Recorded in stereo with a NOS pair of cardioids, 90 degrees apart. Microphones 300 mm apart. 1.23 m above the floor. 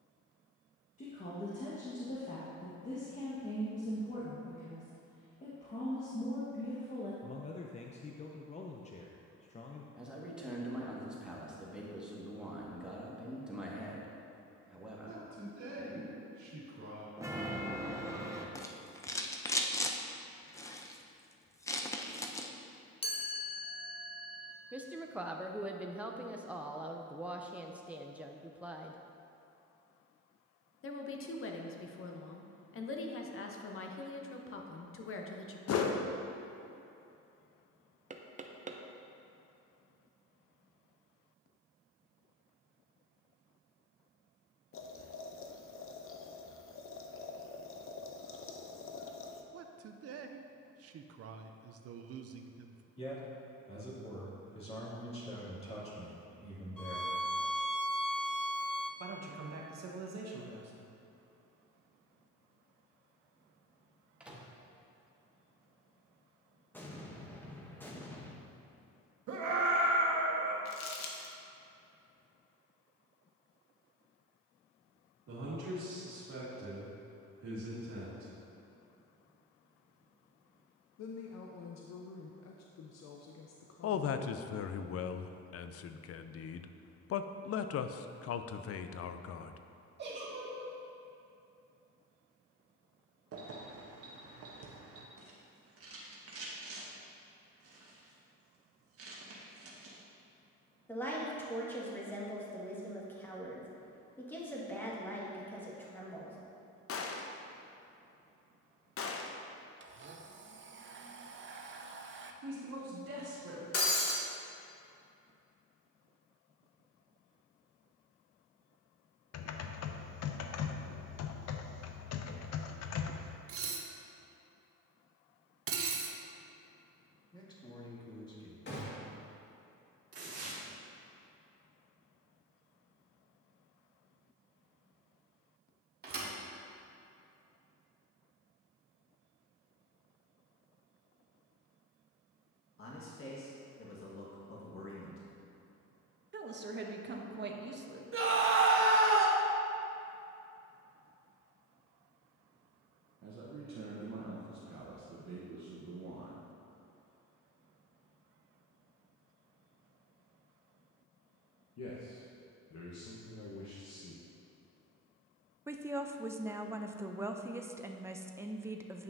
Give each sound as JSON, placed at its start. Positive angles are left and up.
{"t": 1.0, "sound": "a woman speaking", "azimuth_deg": 25, "distance_m": 1.4}
{"t": 7.2, "sound": "a man speaking", "azimuth_deg": 25, "distance_m": 0.5}
{"t": 10.0, "sound": "a man speaking", "azimuth_deg": -5, "distance_m": 1.7}
{"t": 15.0, "sound": "a man speaking", "azimuth_deg": -65, "distance_m": 1.9}
{"t": 17.2, "sound": "a chime", "azimuth_deg": -10, "distance_m": 0.7}
{"t": 18.6, "sound": "a rattle", "azimuth_deg": 10, "distance_m": 0.5}
{"t": 23.0, "sound": "a chime", "azimuth_deg": 20, "distance_m": 0.9}
{"t": 24.7, "sound": "a woman speaking", "azimuth_deg": -5, "distance_m": 0.5}
{"t": 30.8, "sound": "a woman speaking", "azimuth_deg": 45, "distance_m": 0.9}
{"t": 35.7, "sound": "a whoosh", "azimuth_deg": 55, "distance_m": 0.7}
{"t": 38.1, "sound": "knocking", "azimuth_deg": -25, "distance_m": 0.6}
{"t": 44.7, "sound": "boiling", "azimuth_deg": 45, "distance_m": 0.7}
{"t": 49.5, "sound": "a man speaking", "azimuth_deg": -55, "distance_m": 0.5}
{"t": 53.0, "sound": "a man speaking", "azimuth_deg": 20, "distance_m": 2.5}
{"t": 56.8, "sound": "a violin", "azimuth_deg": 5, "distance_m": 0.8}
{"t": 59.0, "sound": "a man speaking", "azimuth_deg": -65, "distance_m": 1.3}
{"t": 64.2, "sound": "a microwave", "azimuth_deg": -5, "distance_m": 1.2}
{"t": 66.7, "sound": "an explosion", "azimuth_deg": 5, "distance_m": 1.0}
{"t": 69.3, "sound": "a scream", "azimuth_deg": -70, "distance_m": 1.5}
{"t": 70.7, "sound": "crumpling", "azimuth_deg": 60, "distance_m": 1.1}
{"t": 75.3, "sound": "a man speaking", "azimuth_deg": -65, "distance_m": 1.9}
{"t": 81.0, "sound": "a woman speaking", "azimuth_deg": 65, "distance_m": 0.6}
{"t": 83.8, "sound": "a man speaking", "azimuth_deg": 50, "distance_m": 0.5}
{"t": 90.0, "sound": "a giggle", "azimuth_deg": -35, "distance_m": 1.8}
{"t": 93.3, "sound": "keys jangling", "azimuth_deg": -50, "distance_m": 1.1}
{"t": 95.2, "sound": "a rattle", "azimuth_deg": -50, "distance_m": 1.6}
{"t": 100.9, "sound": "a woman speaking", "azimuth_deg": 5, "distance_m": 1.7}
{"t": 106.9, "sound": "a gunshot", "azimuth_deg": 50, "distance_m": 0.7}
{"t": 109.8, "sound": "a blender", "azimuth_deg": -40, "distance_m": 0.6}
{"t": 112.4, "sound": "a woman speaking", "azimuth_deg": -55, "distance_m": 2.0}
{"t": 113.7, "sound": "breaking glass", "azimuth_deg": 50, "distance_m": 1.9}
{"t": 119.3, "sound": "typing on a keyboard", "azimuth_deg": 55, "distance_m": 0.6}
{"t": 123.5, "sound": "dishes clattering", "azimuth_deg": -50, "distance_m": 0.8}
{"t": 127.3, "sound": "a man speaking", "azimuth_deg": 15, "distance_m": 1.7}
{"t": 128.7, "sound": "a gunshot", "azimuth_deg": 40, "distance_m": 1.9}
{"t": 130.1, "sound": "tearing paper", "azimuth_deg": -55, "distance_m": 2.0}
{"t": 136.0, "sound": "a thud", "azimuth_deg": -35, "distance_m": 1.5}
{"t": 142.8, "sound": "a man speaking", "azimuth_deg": 45, "distance_m": 1.6}
{"t": 146.3, "sound": "a woman speaking", "azimuth_deg": -35, "distance_m": 0.9}
{"t": 148.1, "sound": "a scream", "azimuth_deg": -45, "distance_m": 1.3}
{"t": 153.2, "sound": "a man speaking", "azimuth_deg": -65, "distance_m": 1.1}
{"t": 161.8, "sound": "a man speaking", "azimuth_deg": 60, "distance_m": 1.0}
{"t": 165.7, "sound": "a woman speaking", "azimuth_deg": -10, "distance_m": 0.5}